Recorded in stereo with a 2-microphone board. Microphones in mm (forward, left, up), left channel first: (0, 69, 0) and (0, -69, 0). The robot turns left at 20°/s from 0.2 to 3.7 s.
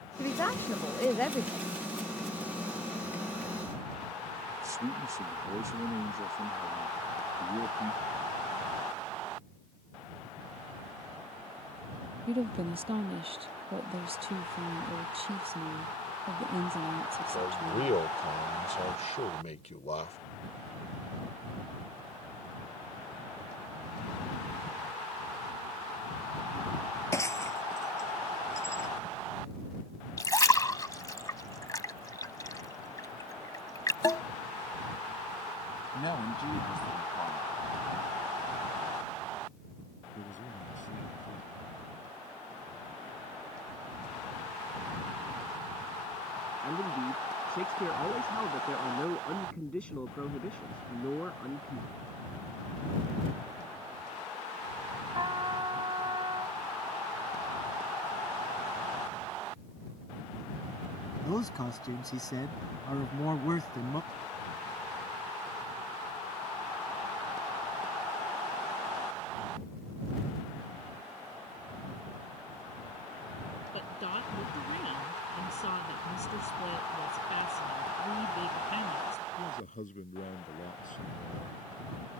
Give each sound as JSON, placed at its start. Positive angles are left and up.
{"t": 0.2, "sound": "a woman speaking", "side_deg": 20}
{"t": 4.6, "sound": "a man speaking", "side_deg": -20}
{"t": 12.3, "sound": "a woman speaking", "side_deg": -45}
{"t": 17.3, "sound": "a man speaking", "side_deg": 60}
{"t": 27.1, "sound": "breaking glass", "side_deg": 20}
{"t": 30.2, "sound": "a splash", "side_deg": 25}
{"t": 35.9, "sound": "a woman speaking", "side_deg": 35}
{"t": 40.1, "sound": "a man speaking", "side_deg": 70}
{"t": 46.6, "sound": "a man speaking", "side_deg": 10}
{"t": 55.1, "sound": "a trumpet", "side_deg": -40}
{"t": 61.2, "sound": "a man speaking", "side_deg": 25}
{"t": 73.7, "sound": "a woman speaking", "side_deg": 55}
{"t": 79.4, "sound": "a man speaking", "side_deg": 70}